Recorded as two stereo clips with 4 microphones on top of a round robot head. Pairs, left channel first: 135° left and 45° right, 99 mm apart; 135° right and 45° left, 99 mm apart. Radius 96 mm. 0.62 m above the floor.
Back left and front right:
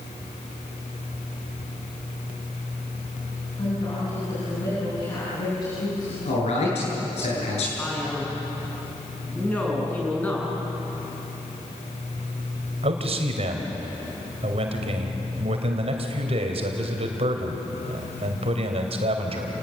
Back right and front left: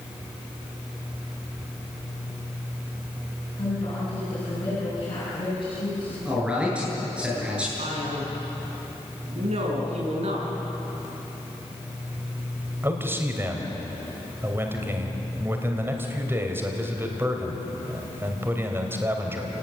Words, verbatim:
All right, said Pastor. No, he will not. Out to sea then, I went again. Within the next few days, I visited Bergen and put in at Stavanger.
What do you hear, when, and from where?
3.6 s a woman speaking: straight behind, 9 m
6.2 s a man speaking: 125° left, 10 m
7.8 s a man speaking: 60° left, 7 m
12.8 s a man speaking: 25° right, 3.5 m